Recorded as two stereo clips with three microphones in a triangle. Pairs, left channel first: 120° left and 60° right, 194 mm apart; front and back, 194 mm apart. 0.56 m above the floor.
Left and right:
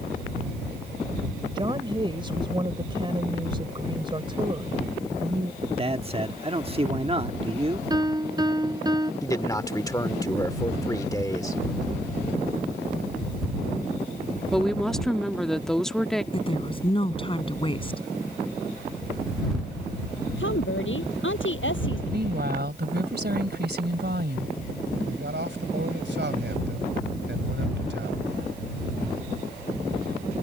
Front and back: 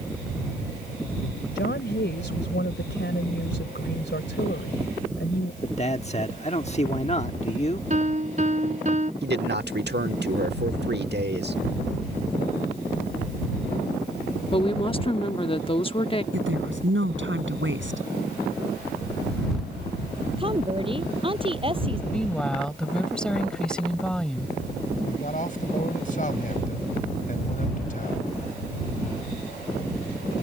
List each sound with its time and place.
1.6 s a woman speaking: straight ahead
5.6 s a man speaking: 25° right
7.9 s a piano: 130° right
9.2 s a man speaking: 170° right
14.5 s a woman speaking: 35° left
16.3 s a woman speaking: straight behind
20.4 s a woman speaking: 120° left
22.1 s a woman speaking: 85° right
25.1 s a man speaking: 45° right